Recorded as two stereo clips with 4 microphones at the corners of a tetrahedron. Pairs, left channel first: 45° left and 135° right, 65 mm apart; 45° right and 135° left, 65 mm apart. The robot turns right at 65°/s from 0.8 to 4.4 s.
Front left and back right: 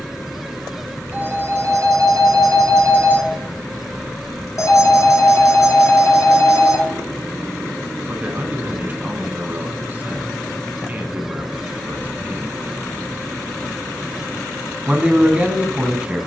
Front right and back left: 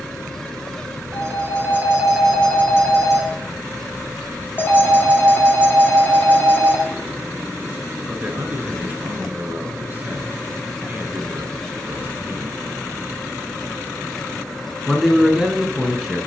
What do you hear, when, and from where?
1.1 s a phone ringing: 155° left, 2 m; by 6.9 s 10° left, 2 m
8.1 s a man speaking: straight behind, 1.5 m
14.9 s a man speaking: 150° right, 1.1 m